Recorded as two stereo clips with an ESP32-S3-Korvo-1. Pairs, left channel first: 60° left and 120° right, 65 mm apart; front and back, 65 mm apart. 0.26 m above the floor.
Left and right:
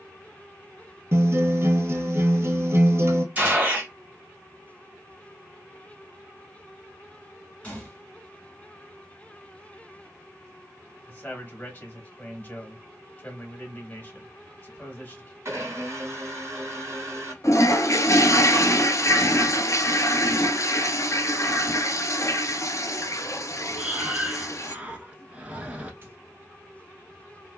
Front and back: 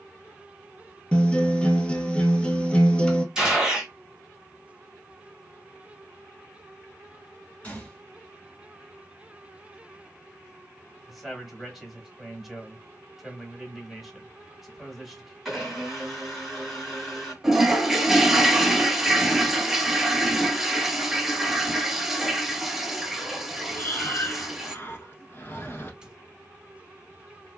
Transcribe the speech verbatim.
The savage wretches, exclaimed Joe, trembling with indignation. Suppose they should...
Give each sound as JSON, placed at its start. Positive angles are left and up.
{"t": 1.1, "sound": "a guitar", "azimuth_deg": -70, "distance_m": 1.0}
{"t": 3.4, "sound": "a gunshot", "azimuth_deg": -115, "distance_m": 1.7}
{"t": 7.6, "sound": "a gunshot", "azimuth_deg": 20, "distance_m": 1.7}
{"t": 11.1, "sound": "a man speaking", "azimuth_deg": 95, "distance_m": 1.0}
{"t": 15.4, "sound": "a blender", "azimuth_deg": -90, "distance_m": 1.9}
{"t": 17.4, "sound": "a toilet flushing", "azimuth_deg": 100, "distance_m": 0.7}
{"t": 23.8, "sound": "breathing", "azimuth_deg": -50, "distance_m": 0.8}
{"t": 26.0, "sound": "a squeak", "azimuth_deg": -120, "distance_m": 0.8}